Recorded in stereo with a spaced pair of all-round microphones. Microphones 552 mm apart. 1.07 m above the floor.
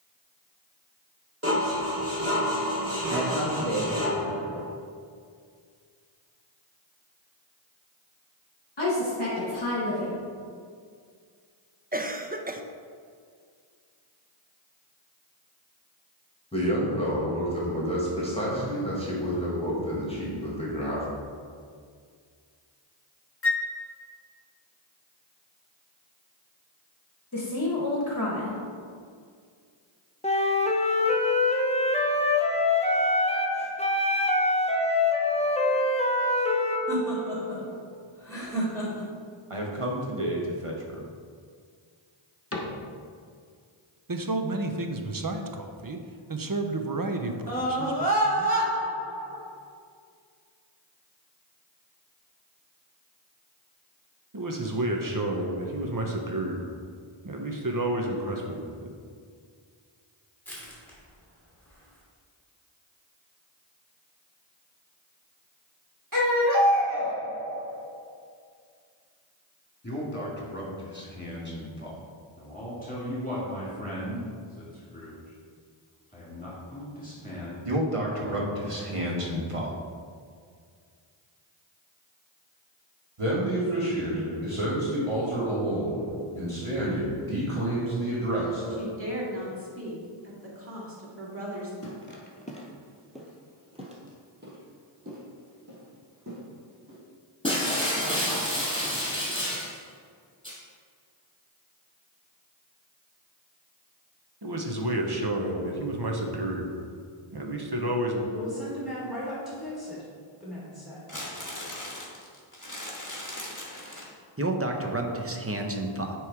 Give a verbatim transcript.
I suspect it's high living. The young fellow looked at Modeste precisely as she would have looked at the chief of the graph. The same old cry. I have come today to fetch her. They sold many things besides coffee and served a variety of purposes. It was his way of showing that he was my superior. At least it always impressed me with it. The old doctor rubbed his hands in thought. Now, I'll tell you what, my friend, said Scrooge. I am not going to spend... The old doctor rubbed his hands in thought. Then the officiant descends the altar alone, and standing, declaims the address. She dared not speak at the cost of her brother's... It was his way of showing that he was my superior. At least it always... We'll send a man right up to fix it, the man said. The old doctor rubbed his hands in thought.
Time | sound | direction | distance
1.4 | dishes clattering | 25° right (ahead or behind) | 1.8 m
3.1 | a man speaking | 20° left (ahead or behind) | 1.1 m
8.8 | a woman speaking | 45° left (ahead or behind) | 1.6 m
11.9 | a cough | 15° right (ahead or behind) | 0.5 m
16.5 | a man speaking | 10° left (ahead or behind) | 1.7 m
23.4 | a flute | 25° left (ahead or behind) | 0.6 m
27.3 | a woman speaking | 40° left (ahead or behind) | 1.0 m
30.2 | a flute | 15° left (ahead or behind) | 0.6 m
36.9 | laughter | centre (ahead or behind) | 2.5 m
39.5 | a man speaking | 70° right (ahead or behind) | 1.2 m
42.5 | a cupboard door | 25° left (ahead or behind) | 0.8 m
44.1 | a man speaking | 40° right (ahead or behind) | 0.5 m
47.5 | a scream | 15° left (ahead or behind) | 2 m
54.3 | a man speaking | 40° right (ahead or behind) | 0.6 m
60.5 | crushing | 5° left (ahead or behind) | 2 m
66.1 | a baby crying | 35° right (ahead or behind) | 2.5 m
69.8 | a man speaking | 20° left (ahead or behind) | 1.8 m
72.4 | a man speaking | 15° left (ahead or behind) | 2 m
77.7 | a man speaking | 70° right (ahead or behind) | 1.4 m
83.2 | a man speaking | 60° right (ahead or behind) | 2 m
88.7 | a woman speaking | 25° right (ahead or behind) | 2 m
91.8 | footsteps | 25° left (ahead or behind) | 1.1 m
97.4 | breaking glass | 10° left (ahead or behind) | 2.5 m
104.4 | a man speaking | 45° right (ahead or behind) | 0.9 m
108.3 | a woman speaking | centre (ahead or behind) | 1.7 m
111.1 | crumpling | 35° left (ahead or behind) | 1.3 m
114.4 | a man speaking | 25° right (ahead or behind) | 0.7 m